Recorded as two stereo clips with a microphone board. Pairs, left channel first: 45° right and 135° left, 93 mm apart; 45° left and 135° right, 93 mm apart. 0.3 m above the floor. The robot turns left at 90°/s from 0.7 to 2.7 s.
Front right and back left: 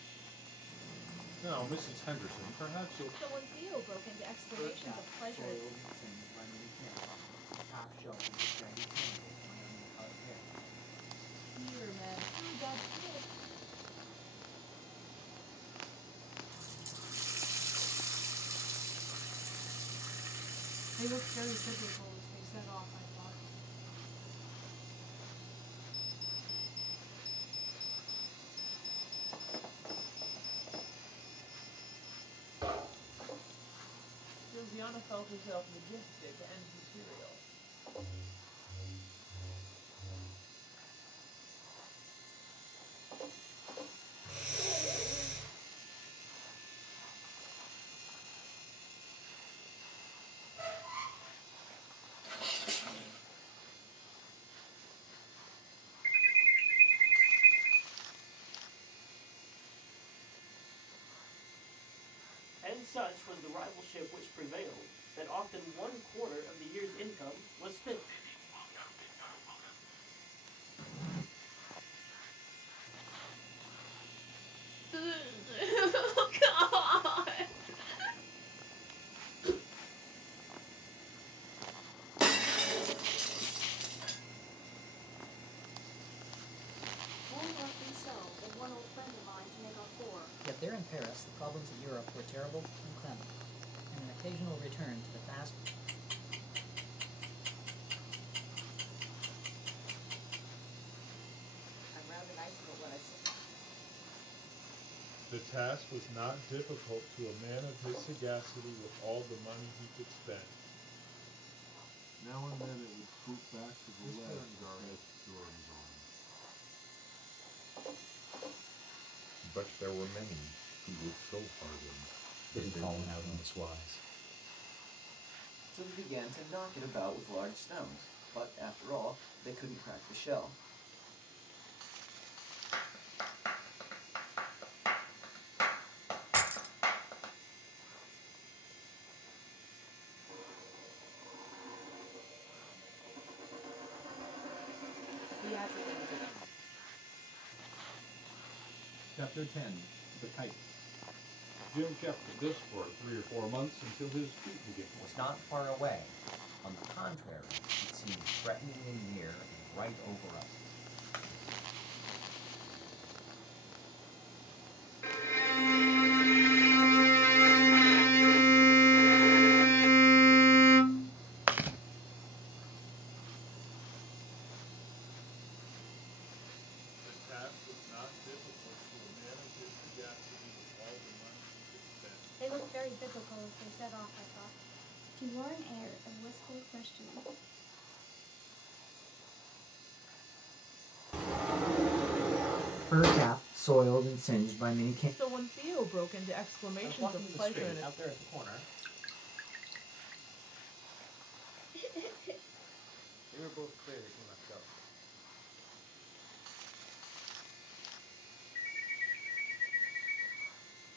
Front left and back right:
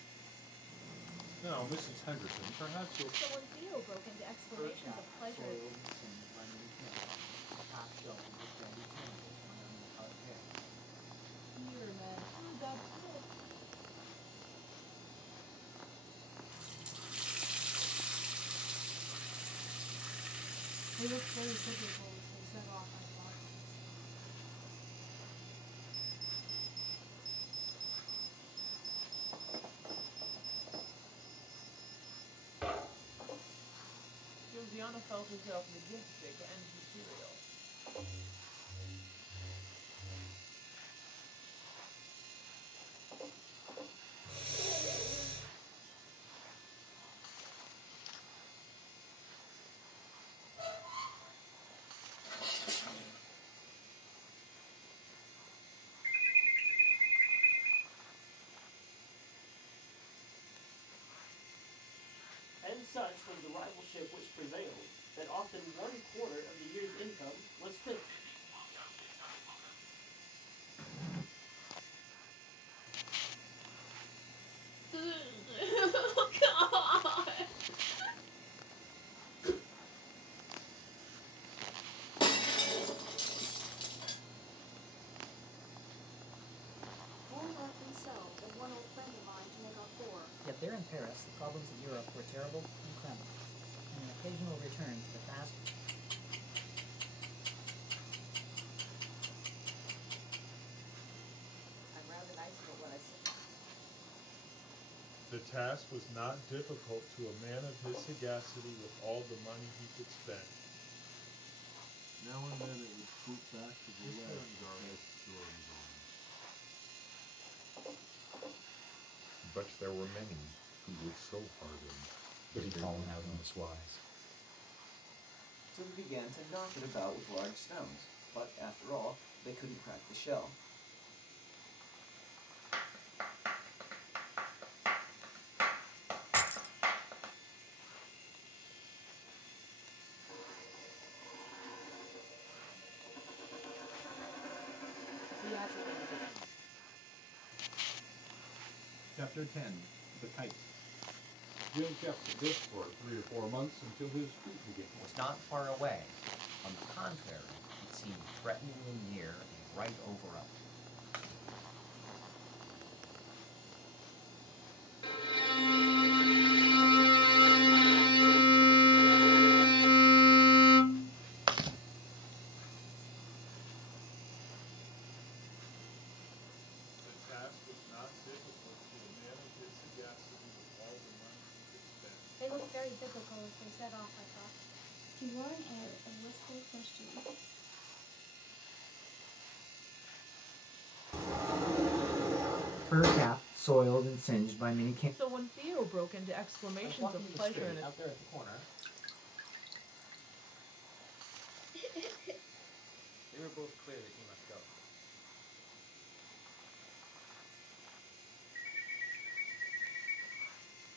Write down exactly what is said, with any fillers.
No, missus Henderson, perhaps you'll... So when Theo broke into exclamations of pleasure... soiled and singed by many candles, half showing the steady tangles of my uncut hair. Here, man, who got sick? They looked very biblical as they set off, I thought. Georgiana felt herself majestic and material. And such was the rivalship which prevailed, that often one quarter of the year's income was fixed. Oh, God! One left themselves and one old friend of mine to make our four. Yet there in Paris the problems of Europe were terrible and clamant, and an occasional return to the fast... I'm rather nice about what I said. The task was not difficult to a man of his sagacity with all the money he could spend. Now and then it would swoop back to the Mister ledge with bed stories on. But there were many who would so harden that he'd fallen out on this wise. So they began to knock it about with large stones, but after all, they couldn't crack the shell. Theatrical entertainment. Chapter ten. The Kite. Jim kept at this for three or four months until his feet began. It was not far away. On the contrary, it seemed threateningly near and right over us. The task was not difficult to a man of his sagacity with all the money he could spend. They looked very biblical as they set off, I thought. She wore an air of wistful questioning. Fur cap, soiled and singed by many candles. So when Theo broke into exclamations of pleasure and out there at the corner, they were both clear that he must go.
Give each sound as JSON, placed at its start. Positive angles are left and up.
{"t": 1.4, "sound": "a man speaking", "azimuth_deg": 100, "distance_m": 1.1}
{"t": 3.2, "sound": "a woman speaking", "azimuth_deg": 25, "distance_m": 0.9}
{"t": 4.6, "sound": "a man speaking", "azimuth_deg": -95, "distance_m": 1.9}
{"t": 11.6, "sound": "a woman speaking", "azimuth_deg": -145, "distance_m": 2.0}
{"t": 16.5, "sound": "a running tap", "azimuth_deg": 155, "distance_m": 0.7}
{"t": 21.0, "sound": "a woman speaking", "azimuth_deg": -140, "distance_m": 2.0}
{"t": 25.9, "sound": "an alarm clock", "azimuth_deg": -115, "distance_m": 0.7}
{"t": 32.6, "sound": "knocking", "azimuth_deg": 140, "distance_m": 1.0}
{"t": 34.5, "sound": "a woman speaking", "azimuth_deg": -80, "distance_m": 1.3}
{"t": 38.0, "sound": "a whoosh", "azimuth_deg": -130, "distance_m": 2.0}
{"t": 44.2, "sound": "breathing", "azimuth_deg": -145, "distance_m": 1.4}
{"t": 50.6, "sound": "a squeak", "azimuth_deg": -155, "distance_m": 1.1}
{"t": 52.2, "sound": "a sneeze", "azimuth_deg": 40, "distance_m": 1.6}
{"t": 56.0, "sound": "an alarm", "azimuth_deg": -100, "distance_m": 3.0}
{"t": 62.6, "sound": "a man speaking", "azimuth_deg": 45, "distance_m": 2.5}
{"t": 68.1, "sound": "whispering", "azimuth_deg": -100, "distance_m": 1.9}
{"t": 70.8, "sound": "a drawer", "azimuth_deg": -30, "distance_m": 0.8}
{"t": 74.9, "sound": "crying", "azimuth_deg": 35, "distance_m": 1.8}
{"t": 79.4, "sound": "a whoosh", "azimuth_deg": 95, "distance_m": 1.6}
{"t": 82.2, "sound": "breaking glass", "azimuth_deg": 55, "distance_m": 1.4}
{"t": 87.3, "sound": "a woman speaking", "azimuth_deg": -95, "distance_m": 2.5}
{"t": 90.4, "sound": "a man speaking", "azimuth_deg": -115, "distance_m": 1.0}
{"t": 95.7, "sound": "ticking", "azimuth_deg": 60, "distance_m": 2.5}
{"t": 101.9, "sound": "a woman speaking", "azimuth_deg": -100, "distance_m": 2.5}
{"t": 103.2, "sound": "sawing", "azimuth_deg": -5, "distance_m": 0.9}
{"t": 105.3, "sound": "a man speaking", "azimuth_deg": 125, "distance_m": 1.3}
{"t": 112.2, "sound": "a man speaking", "azimuth_deg": -130, "distance_m": 2.5}
{"t": 114.0, "sound": "a man speaking", "azimuth_deg": 85, "distance_m": 3.0}
{"t": 119.4, "sound": "a man speaking", "azimuth_deg": -30, "distance_m": 1.0}
{"t": 122.5, "sound": "a man speaking", "azimuth_deg": 180, "distance_m": 1.3}
{"t": 125.7, "sound": "a man speaking", "azimuth_deg": 80, "distance_m": 2.5}
{"t": 132.7, "sound": "a clap", "azimuth_deg": -85, "distance_m": 1.4}
{"t": 136.3, "sound": "keys jangling", "azimuth_deg": 90, "distance_m": 0.6}
{"t": 140.3, "sound": "a dropped coin", "azimuth_deg": 110, "distance_m": 1.3}
{"t": 145.3, "sound": "a man speaking", "azimuth_deg": -110, "distance_m": 1.7}
{"t": 149.2, "sound": "a man speaking", "azimuth_deg": -75, "distance_m": 2.0}
{"t": 151.7, "sound": "a man speaking", "azimuth_deg": -155, "distance_m": 1.2}
{"t": 154.9, "sound": "a man speaking", "azimuth_deg": -40, "distance_m": 1.4}
{"t": 161.1, "sound": "chewing", "azimuth_deg": -80, "distance_m": 1.3}
{"t": 165.0, "sound": "a violin", "azimuth_deg": 15, "distance_m": 0.7}
{"t": 171.5, "sound": "chewing", "azimuth_deg": -160, "distance_m": 0.5}
{"t": 177.1, "sound": "a man speaking", "azimuth_deg": 70, "distance_m": 1.9}
{"t": 182.4, "sound": "a woman speaking", "azimuth_deg": 25, "distance_m": 1.3}
{"t": 185.2, "sound": "a woman speaking", "azimuth_deg": 35, "distance_m": 2.0}
{"t": 191.1, "sound": "a sliding door", "azimuth_deg": -155, "distance_m": 1.5}
{"t": 192.8, "sound": "a man speaking", "azimuth_deg": -5, "distance_m": 1.8}
{"t": 195.2, "sound": "a woman speaking", "azimuth_deg": -80, "distance_m": 0.9}
{"t": 196.8, "sound": "a man speaking", "azimuth_deg": 50, "distance_m": 2.0}
{"t": 198.8, "sound": "dripping", "azimuth_deg": -150, "distance_m": 0.7}
{"t": 201.7, "sound": "laughter", "azimuth_deg": -45, "distance_m": 1.4}
{"t": 203.3, "sound": "a man speaking", "azimuth_deg": 130, "distance_m": 1.1}
{"t": 208.6, "sound": "an alarm", "azimuth_deg": -100, "distance_m": 2.5}